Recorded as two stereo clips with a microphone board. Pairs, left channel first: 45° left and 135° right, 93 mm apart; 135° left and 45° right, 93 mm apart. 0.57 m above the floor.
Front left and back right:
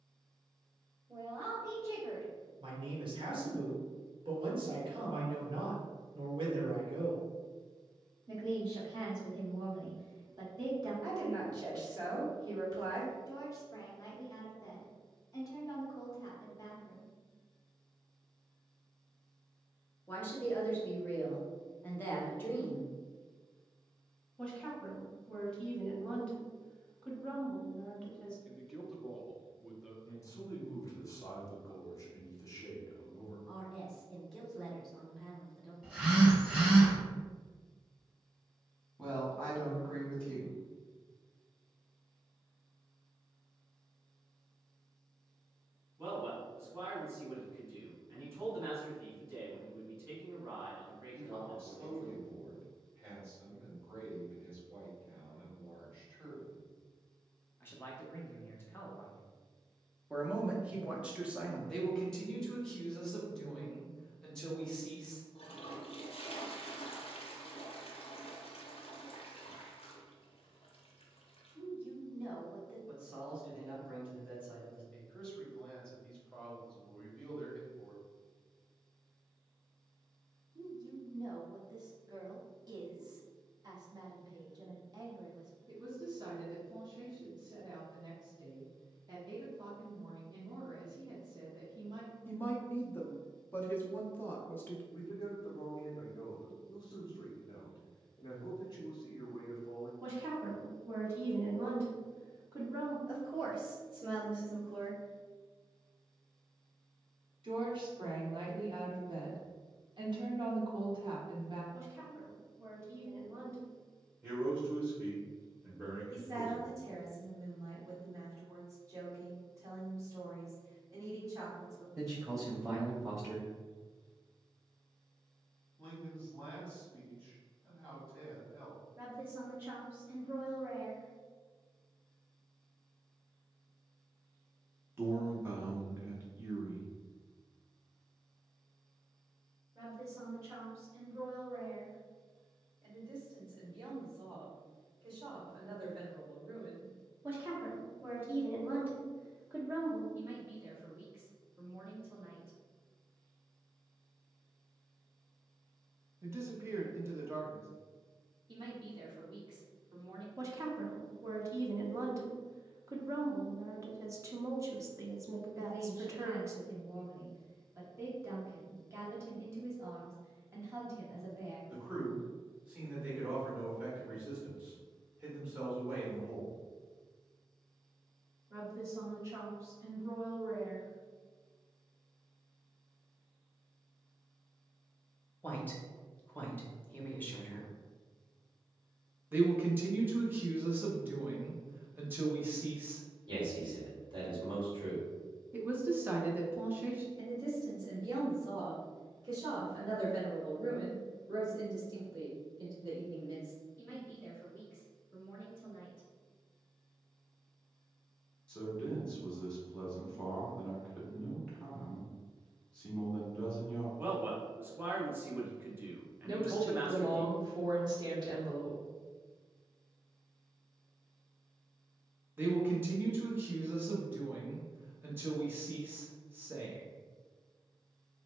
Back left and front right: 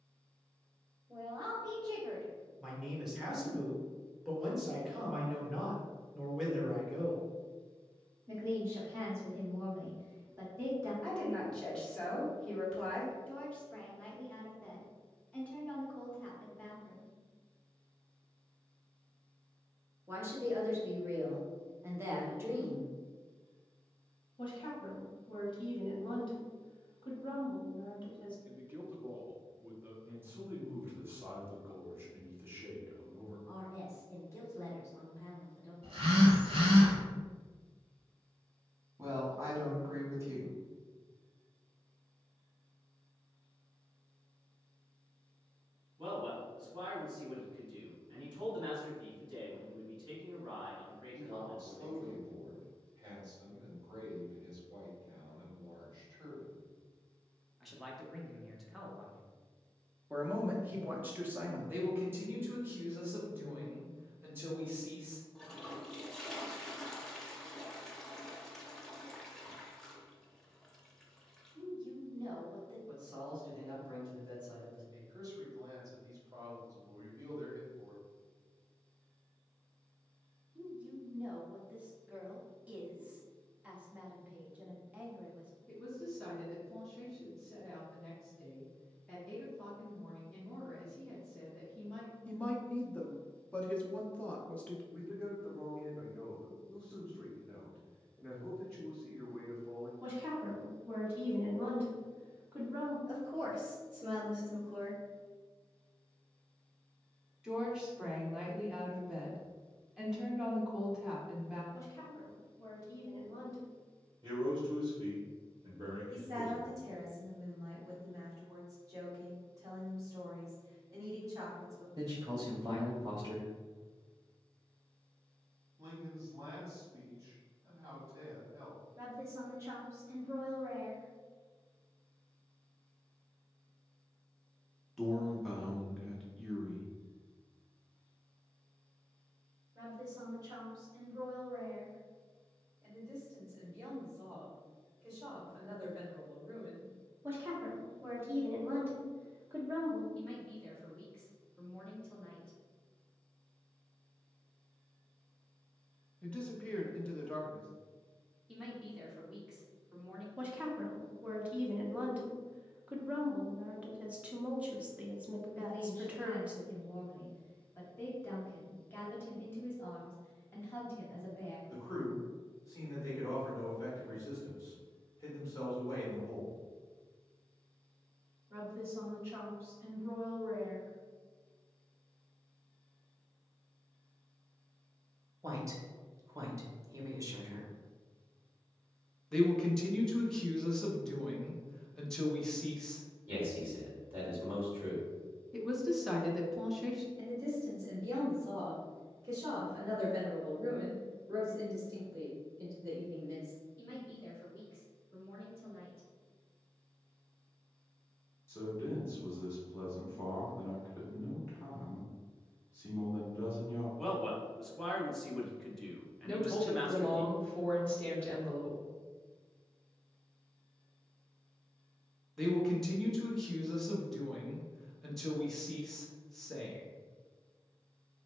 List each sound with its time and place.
1.1 s a woman speaking: 85° right, 1.4 m
2.6 s a man speaking: 130° right, 1.2 m
8.3 s a woman speaking: 100° right, 1.3 m
11.0 s a woman speaking: 150° right, 1.2 m
13.3 s a woman speaking: 65° left, 0.9 m
20.1 s a woman speaking: 5° right, 0.8 m
24.4 s a woman speaking: 125° left, 1.1 m
28.4 s a man speaking: 55° right, 0.6 m
30.1 s a man speaking: 10° left, 0.9 m
33.5 s a woman speaking: 130° left, 1.2 m
35.8 s a phone buzzing: 55° right, 1.2 m
39.0 s a woman speaking: 20° right, 1.3 m
46.0 s a man speaking: 75° right, 2.0 m
51.1 s a man speaking: 80° right, 1.8 m
57.6 s a man speaking: 50° left, 0.8 m
60.1 s a man speaking: 80° right, 0.6 m
61.7 s a man speaking: 30° right, 1.0 m
65.3 s a toilet flushing: 50° left, 0.6 m
71.5 s a woman speaking: 65° right, 1.3 m
72.9 s a man speaking: 65° right, 1.7 m
74.9 s a man speaking: 30° right, 1.0 m
80.5 s a woman speaking: 115° right, 1.0 m
85.7 s a woman speaking: 140° right, 1.0 m
92.2 s a woman speaking: 80° left, 0.6 m
94.9 s a man speaking: 60° left, 0.7 m
100.0 s a woman speaking: 95° right, 1.2 m
103.1 s a woman speaking: 100° right, 1.7 m
107.4 s a woman speaking: 125° right, 1.1 m
111.7 s a woman speaking: 175° left, 1.3 m
114.2 s a man speaking: 65° right, 1.1 m
116.1 s a woman speaking: 90° right, 1.6 m
122.0 s a man speaking: 85° right, 1.8 m
125.8 s a man speaking: 20° right, 1.2 m
129.0 s a woman speaking: 80° right, 0.8 m
135.0 s a man speaking: 135° right, 0.6 m
139.8 s a woman speaking: 85° right, 1.7 m
142.8 s a woman speaking: 110° right, 1.9 m
147.2 s a woman speaking: 85° right, 1.0 m
150.2 s a woman speaking: 160° right, 1.2 m
156.2 s a man speaking: 160° right, 0.6 m
158.5 s a woman speaking: 130° right, 1.1 m
160.4 s a woman speaking: 110° right, 0.7 m
165.5 s a woman speaking: 175° right, 1.1 m
171.7 s a man speaking: 160° left, 1.4 m
178.5 s a woman speaking: 95° right, 1.3 m
185.4 s a woman speaking: 15° right, 0.7 m
189.3 s a man speaking: 155° right, 0.6 m
193.3 s a man speaking: 110° right, 1.6 m
195.5 s a woman speaking: 130° right, 0.6 m
197.2 s a woman speaking: 95° right, 1.7 m
203.8 s a woman speaking: 95° left, 1.1 m
208.5 s a man speaking: 120° left, 1.1 m
214.0 s a man speaking: 145° right, 0.6 m
216.2 s a woman speaking: 150° right, 1.1 m
222.4 s a man speaking: 145° right, 0.8 m